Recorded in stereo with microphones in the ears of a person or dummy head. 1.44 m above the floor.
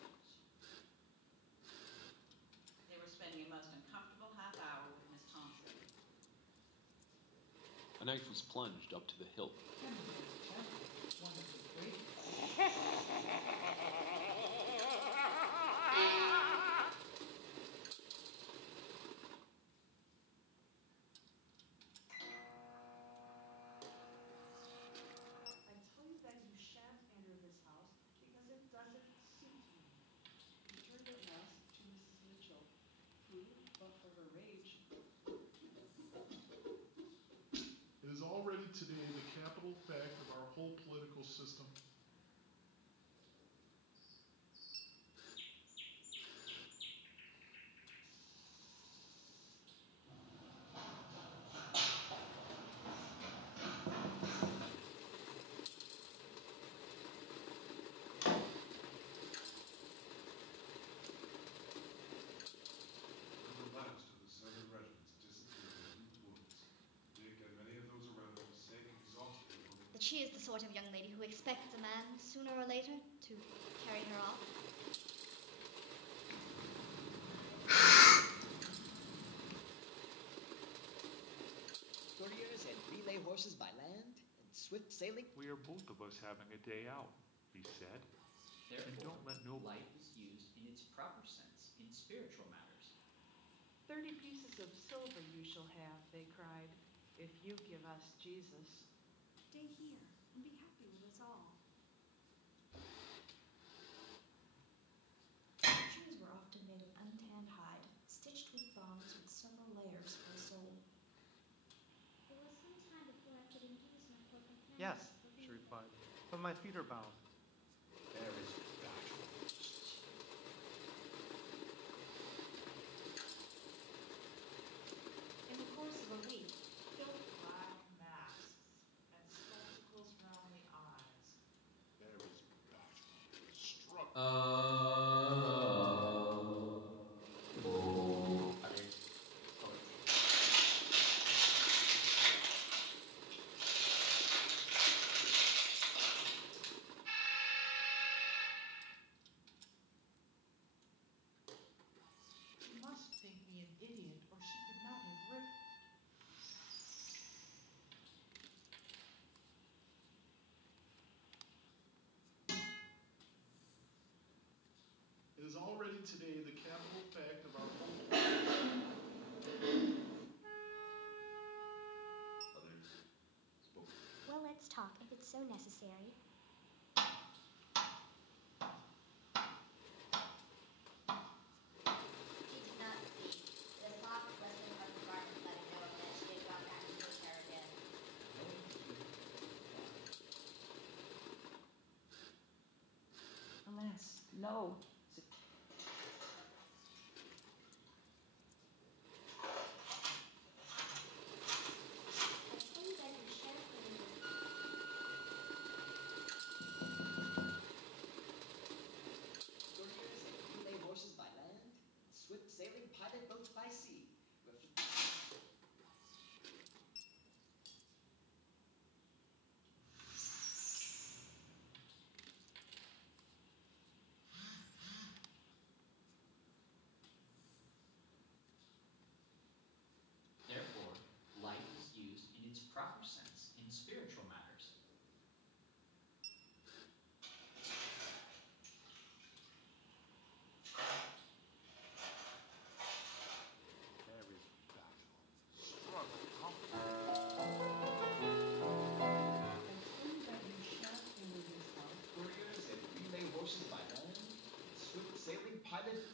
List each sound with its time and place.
0.2 s whispering: 30° left (ahead or behind), 4.5 m
2.9 s a woman speaking: 80° right, 2.5 m
8.0 s a man speaking: 25° left (ahead or behind), 0.6 m
9.8 s a woman speaking: 40° left (ahead or behind), 1.7 m
12.2 s laughter: 50° left (ahead or behind), 0.7 m
15.9 s a violin: 55° right (ahead or behind), 1.7 m
22.1 s a microwave: 35° left (ahead or behind), 2.5 m
25.7 s a woman speaking: 65° right (ahead or behind), 3 m
30.7 s a woman speaking: 45° left (ahead or behind), 2.5 m
34.9 s a whoosh: 75° right (ahead or behind), 4 m
38.0 s a man speaking: 75° right (ahead or behind), 1.1 m
44.0 s a bird: 30° left (ahead or behind), 4.5 m
50.1 s running footsteps: centre (ahead or behind), 3 m; by 54.6 s 55° right (ahead or behind), 3.5 m
53.6 s knocking: 80° right, 0.7 m
58.2 s a door slam: 70° left (ahead or behind), 1.5 m
63.4 s a man speaking: 20° left (ahead or behind), 3 m
69.9 s a woman speaking: 50° right (ahead or behind), 0.9 m
76.3 s breathing: 55° left (ahead or behind), 0.6 m
82.2 s a man speaking: 45° left (ahead or behind), 0.6 m
85.3 s a man speaking: 5° left (ahead or behind), 0.7 m
88.7 s a man speaking: 50° right (ahead or behind), 1.0 m
93.9 s a woman speaking: 10° right (ahead or behind), 0.9 m
99.5 s a woman speaking: 80° left, 1.1 m
102.7 s knocking: 60° right (ahead or behind), 3 m
105.9 s a woman speaking: 85° right, 1.5 m
112.3 s a woman speaking: 55° left (ahead or behind), 1.3 m
114.8 s a man speaking: 5° right (ahead or behind), 0.5 m
118.1 s a man speaking: 5° left (ahead or behind), 1.8 m
119.8 s whispering: 35° left (ahead or behind), 4.5 m
125.5 s a woman speaking: 35° right (ahead or behind), 1.4 m
127.3 s a woman speaking: 85° right, 4 m
132.0 s a man speaking: 40° left (ahead or behind), 1.2 m
134.2 s singing: 25° left (ahead or behind), 0.8 m
138.6 s a man speaking: 20° left (ahead or behind), 4 m
140.1 s chewing: 90° right, 3 m
147.1 s an alarm: 75° right (ahead or behind), 1.8 m
152.6 s a woman speaking: 15° right (ahead or behind), 1.6 m
154.4 s a trumpet: 40° left (ahead or behind), 1.4 m
155.9 s a squeak: 45° right (ahead or behind), 0.5 m
162.5 s a guitar: 50° left (ahead or behind), 2.5 m
165.4 s a man speaking: 80° right, 2.5 m
167.6 s a cough: 60° right (ahead or behind), 1.1 m
170.4 s a flute: 50° right (ahead or behind), 1.2 m
172.5 s a man speaking: 55° left (ahead or behind), 1.2 m
174.3 s a woman speaking: 65° right (ahead or behind), 0.6 m
177.0 s tapping: 70° right (ahead or behind), 1.0 m
182.5 s a woman speaking: 85° right, 2.5 m
188.2 s a man speaking: 50° left (ahead or behind), 2 m
193.7 s a man speaking: 20° left (ahead or behind), 0.6 m
195.3 s cutlery clinking: 15° left (ahead or behind), 1.3 m
199.8 s scissors: 75° right (ahead or behind), 2.5 m
202.5 s a woman speaking: 70° right (ahead or behind), 3.5 m
204.2 s a flute: 5° right (ahead or behind), 0.5 m
206.6 s knocking: 60° left (ahead or behind), 0.6 m
209.8 s a man speaking: 55° left (ahead or behind), 2 m
214.8 s a splash: 50° left (ahead or behind), 4.5 m
217.7 s cutlery clinking: 45° left (ahead or behind), 1.5 m
219.7 s a squeak: 75° right (ahead or behind), 1.8 m
224.2 s a phone buzzing: 20° right (ahead or behind), 2 m
230.5 s a man speaking: 30° left (ahead or behind), 4 m
237.2 s cutlery clinking: 75° right (ahead or behind), 3.5 m
244.1 s a man speaking: 20° left (ahead or behind), 0.5 m
246.7 s a piano: 20° right (ahead or behind), 2 m
249.7 s a woman speaking: 45° right (ahead or behind), 3.5 m
252.2 s a man speaking: 5° left (ahead or behind), 2.5 m